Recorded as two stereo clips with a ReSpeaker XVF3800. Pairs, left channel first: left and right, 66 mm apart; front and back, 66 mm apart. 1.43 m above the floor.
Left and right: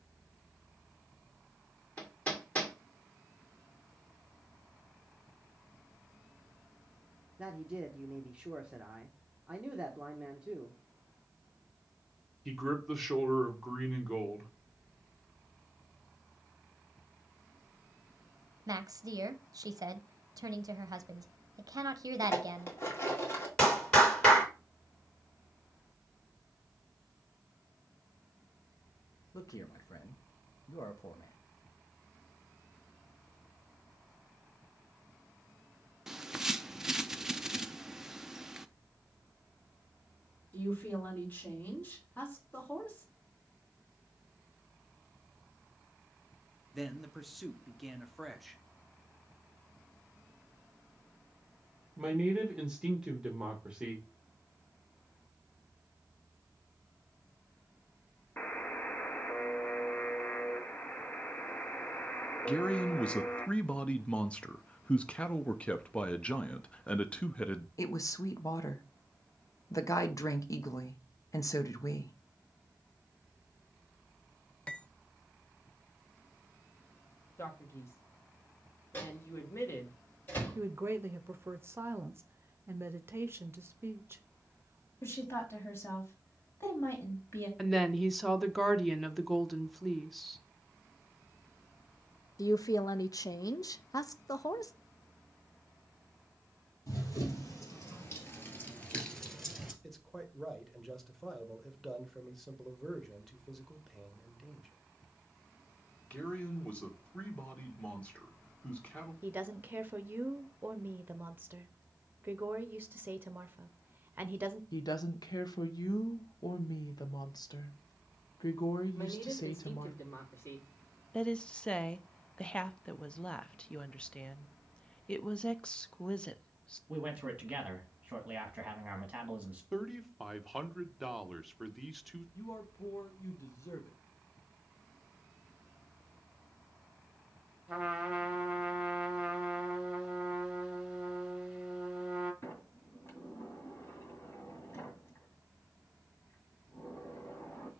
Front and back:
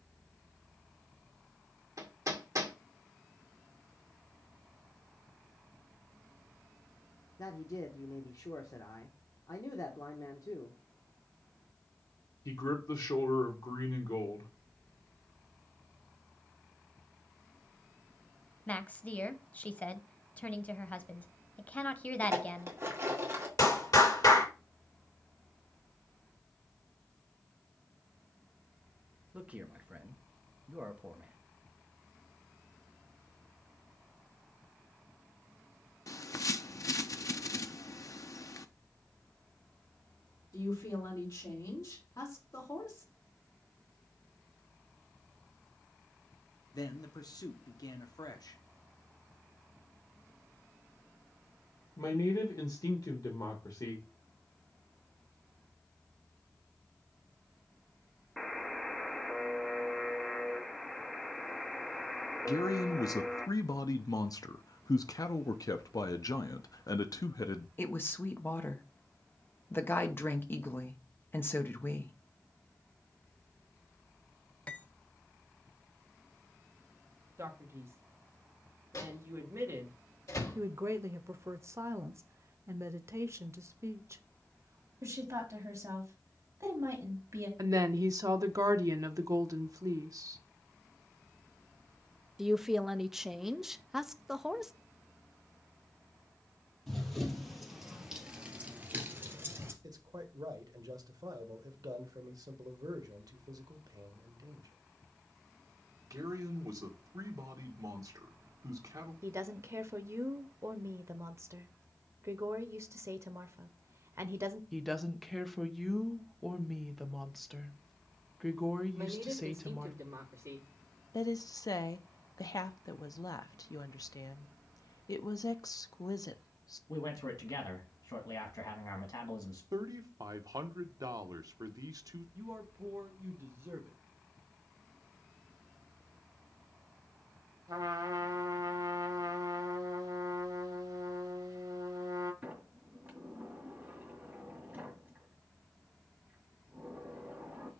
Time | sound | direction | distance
2.0 | hammering | 160° left | 1.7 m
7.4 | a man speaking | 20° right | 0.9 m
12.4 | a man speaking | straight ahead | 1.5 m
18.7 | a woman speaking | 65° right | 0.7 m
22.2 | dishes clattering | 135° left | 1.9 m
23.6 | a clap | 15° left | 3.5 m
29.3 | a man speaking | 110° left | 1.1 m
36.1 | a bird | 10° right | 0.5 m
40.5 | a woman speaking | 25° left | 3.5 m
46.7 | a man speaking | straight ahead | 0.9 m
52.0 | a man speaking | 15° right | 1.2 m
58.4 | a buzzer | 75° left | 0.7 m
62.5 | a man speaking | 15° left | 0.6 m
67.8 | a woman speaking | 55° left | 0.9 m
74.7 | cutlery clinking | 30° left | 0.6 m
77.4 | a man speaking | 135° left | 1.6 m
78.9 | a microwave | 25° left | 3.5 m
80.5 | a woman speaking | 140° right | 0.6 m
85.0 | a woman speaking | 140° left | 2.5 m
87.6 | a woman speaking | straight behind | 0.7 m
92.4 | a woman speaking | 95° left | 0.6 m
96.9 | running footsteps | 80° left | 2.5 m
99.8 | a man speaking | 175° left | 1.4 m
106.1 | a man speaking | 160° left | 1.7 m
109.2 | a woman speaking | 145° right | 0.7 m
114.7 | a woman speaking | 85° left | 0.9 m
118.9 | a man speaking | 140° left | 2.5 m
121.1 | a woman speaking | 15° left | 0.6 m
126.9 | a man speaking | 25° right | 1.8 m
129.7 | a man speaking | straight behind | 0.8 m
132.3 | a man speaking | 130° left | 1.0 m
137.7 | a trumpet | 170° right | 1.2 m
142.4 | a sliding door | 125° left | 1.8 m